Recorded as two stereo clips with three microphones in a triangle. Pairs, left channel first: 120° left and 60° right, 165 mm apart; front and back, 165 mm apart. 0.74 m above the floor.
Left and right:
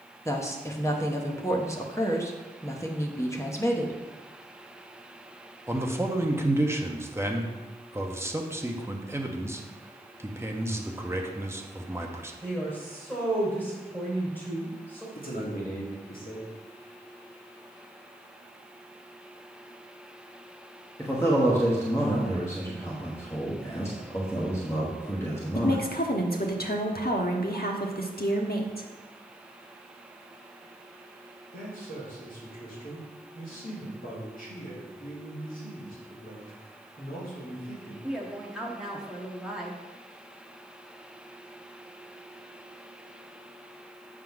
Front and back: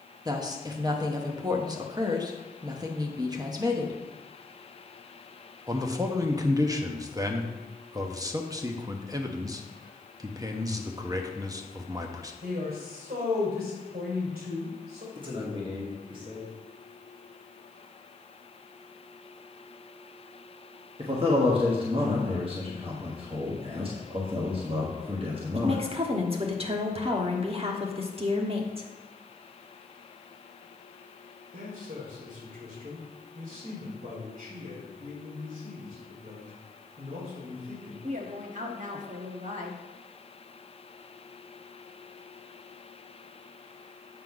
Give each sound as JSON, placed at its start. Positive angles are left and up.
{"t": 0.2, "sound": "a woman speaking", "azimuth_deg": 165, "distance_m": 0.9}
{"t": 5.7, "sound": "a man speaking", "azimuth_deg": -125, "distance_m": 0.8}
{"t": 12.4, "sound": "a woman speaking", "azimuth_deg": -160, "distance_m": 2.5}
{"t": 15.2, "sound": "a man speaking", "azimuth_deg": 125, "distance_m": 1.8}
{"t": 21.0, "sound": "a man speaking", "azimuth_deg": 180, "distance_m": 1.2}
{"t": 25.6, "sound": "a woman speaking", "azimuth_deg": 130, "distance_m": 1.1}
{"t": 31.5, "sound": "a man speaking", "azimuth_deg": 150, "distance_m": 2.5}
{"t": 38.0, "sound": "a woman speaking", "azimuth_deg": -145, "distance_m": 1.0}